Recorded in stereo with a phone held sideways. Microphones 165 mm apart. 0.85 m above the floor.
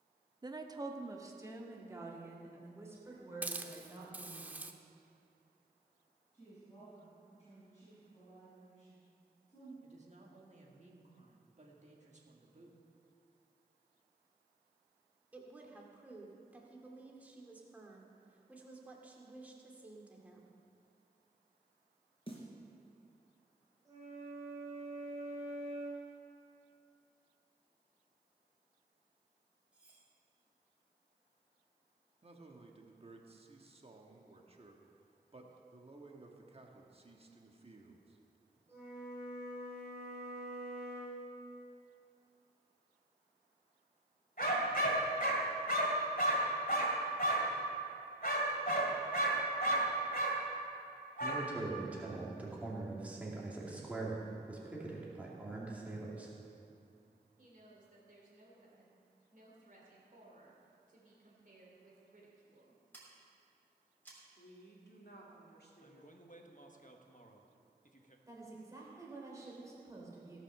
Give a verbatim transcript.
Then I told them of Sturm and Gaudian and the whispered words I had not believed. She is welcome, returned the chief of the Latin nation. It is not only a mean crime, but a dangerous one to boot. It would have proved that he believed she was firm, which was what she wished to seem to him. Not only did the birds cease song or chirp, but the lowing of the cattle ceased in the fields. Military Hotel at the corner of Saint Isaac's Square was picketed by armed sailors. He knows that there's no weapon, no threat in horror to be compared with ridicule. We do not understand. I'm going away to Moscow tomorrow. If you can. That is exactly what I should have supposed of you.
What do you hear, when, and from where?
0.4 s a woman speaking: 25° right (ahead or behind), 0.6 m; by 4.4 s 15° right (ahead or behind), 3.5 m
3.4 s a hiss: 10° right (ahead or behind), 0.6 m
6.3 s a woman speaking: 20° left (ahead or behind), 5.5 m
9.8 s a woman speaking: 45° right (ahead or behind), 1.7 m
15.3 s a woman speaking: 10° right (ahead or behind), 1.8 m
22.3 s a snare drum: 35° left (ahead or behind), 3 m
23.9 s a flute: 20° right (ahead or behind), 5 m
29.7 s cutlery clinking: 5° right (ahead or behind), 3 m
32.2 s a man speaking: 35° right (ahead or behind), 1.3 m
38.7 s a flute: 15° right (ahead or behind), 5 m
44.4 s a dog barking: 55° left (ahead or behind), 1.9 m
51.2 s a man speaking: 10° right (ahead or behind), 2.5 m
57.4 s a woman speaking: 55° right (ahead or behind), 3 m
62.9 s scissors: 10° left (ahead or behind), 3 m
64.4 s a woman speaking: 75° left (ahead or behind), 2 m
65.8 s a man speaking: 50° left (ahead or behind), 1.1 m
68.3 s a woman speaking: 20° right (ahead or behind), 3 m